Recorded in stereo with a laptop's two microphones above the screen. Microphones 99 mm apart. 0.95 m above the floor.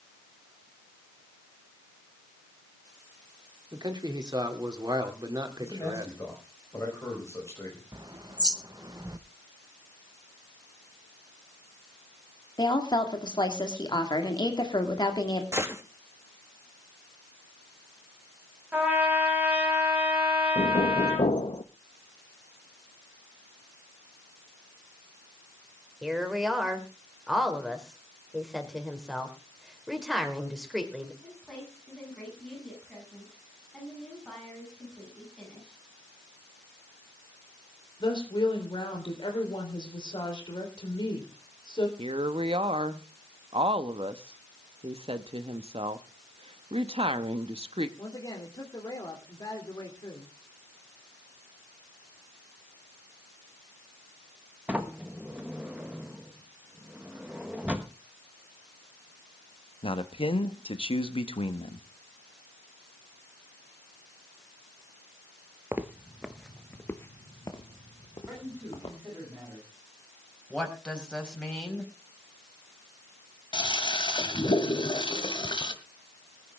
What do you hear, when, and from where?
3.7 s a man speaking: 45° right (ahead or behind), 3 m
5.6 s a man speaking: 30° left (ahead or behind), 6 m
7.9 s a bird: 45° right (ahead or behind), 0.8 m
12.6 s a woman speaking: 45° left (ahead or behind), 2 m
15.5 s a gunshot: 25° right (ahead or behind), 1.7 m
18.7 s a trumpet: 15° right (ahead or behind), 4 m
20.6 s knocking: 75° left (ahead or behind), 0.7 m
26.0 s a woman speaking: 5° right (ahead or behind), 4 m
31.2 s a woman speaking: 5° left (ahead or behind), 7.5 m
38.0 s a woman speaking: 55° left (ahead or behind), 4 m
42.0 s a woman speaking: 75° right (ahead or behind), 1.1 m
48.0 s a man speaking: 40° left (ahead or behind), 3 m
54.7 s a sliding door: 15° right (ahead or behind), 1.4 m
59.8 s a man speaking: 70° left (ahead or behind), 1.2 m
65.7 s footsteps: 20° right (ahead or behind), 1.0 m; by 69.0 s 60° left (ahead or behind), 1.8 m
68.3 s a man speaking: 20° right (ahead or behind), 9.5 m
70.5 s a woman speaking: 10° left (ahead or behind), 4.5 m
73.5 s a toilet flushing: 55° left (ahead or behind), 1.8 m